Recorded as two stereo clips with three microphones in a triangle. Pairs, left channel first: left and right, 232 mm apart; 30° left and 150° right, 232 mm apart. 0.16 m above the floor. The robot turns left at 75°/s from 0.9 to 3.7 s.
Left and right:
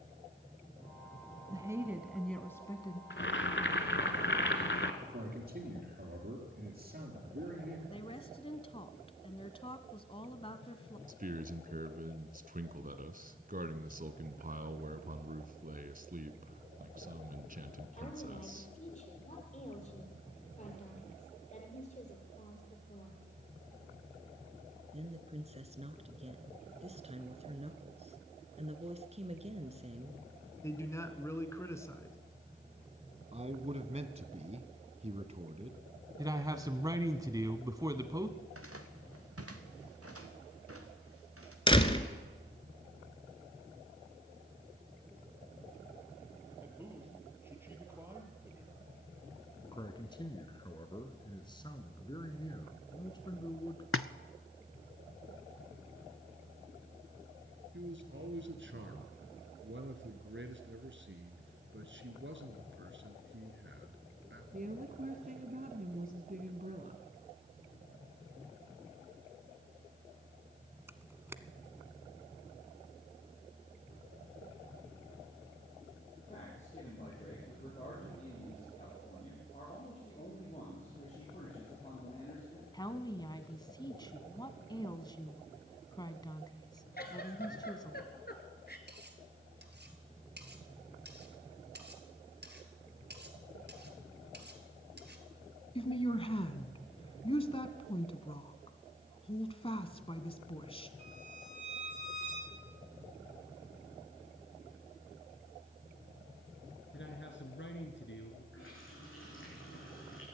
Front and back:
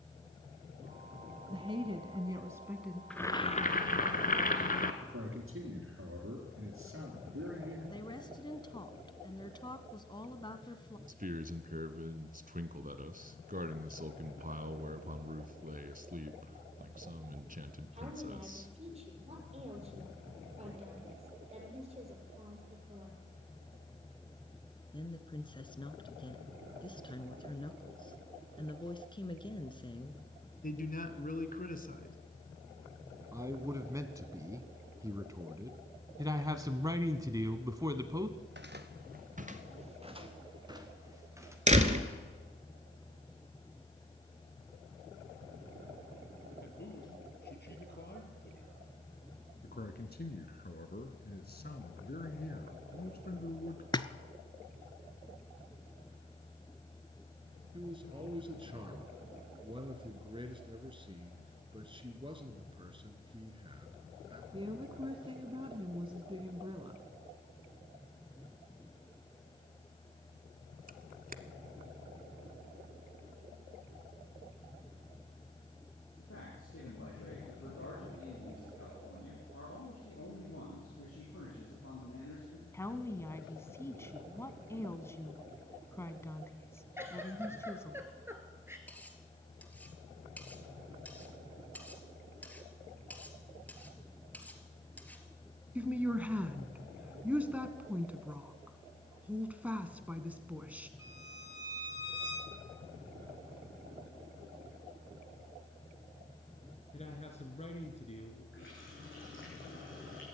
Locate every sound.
1.5 s a woman speaking: 130° right, 1.1 m; by 3.0 s 120° left, 1.1 m
3.1 s boiling: 115° left, 1.5 m; by 4.9 s 70° left, 1.5 m
5.0 s a man speaking: 130° right, 4 m
7.9 s a woman speaking: 70° left, 1.1 m
11.1 s a man speaking: 120° right, 1.3 m
17.9 s a woman speaking: 150° left, 5.5 m
24.9 s a woman speaking: 35° right, 1.7 m
30.6 s a man speaking: 20° left, 1.9 m
33.3 s a man speaking: 90° right, 1.2 m
36.2 s a man speaking: 120° right, 1.1 m
38.4 s footsteps: 115° right, 2.0 m; by 41.6 s 70° right, 4 m
41.7 s a door slam: 155° left, 1.5 m
46.6 s a man speaking: 10° right, 3 m
49.6 s a man speaking: 30° left, 1.6 m
53.9 s a splash: 95° left, 0.6 m
57.7 s a man speaking: 85° right, 2.5 m
64.5 s a woman speaking: 100° right, 1.3 m
70.9 s a camera shutter: 165° right, 0.9 m
76.2 s a man speaking: 30° left, 6.5 m
82.7 s a woman speaking: 80° left, 1.2 m
87.0 s a giggle: 130° left, 2 m
88.9 s cutlery clinking: 55° right, 2 m
95.8 s a woman speaking: 130° left, 1.5 m
101.0 s a violin: 45° left, 8.5 m
106.9 s a man speaking: 85° left, 2.5 m
108.5 s a running tap: 60° left, 7 m